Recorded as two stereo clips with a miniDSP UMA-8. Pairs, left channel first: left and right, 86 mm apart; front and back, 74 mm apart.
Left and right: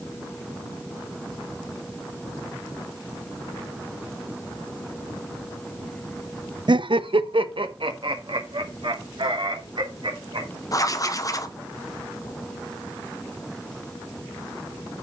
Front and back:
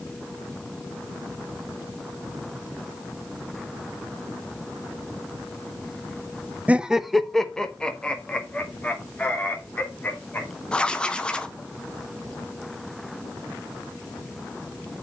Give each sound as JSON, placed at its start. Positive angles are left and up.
{"t": 6.7, "sound": "laughter", "azimuth_deg": -110, "distance_m": 0.5}
{"t": 10.7, "sound": "writing", "azimuth_deg": 70, "distance_m": 0.8}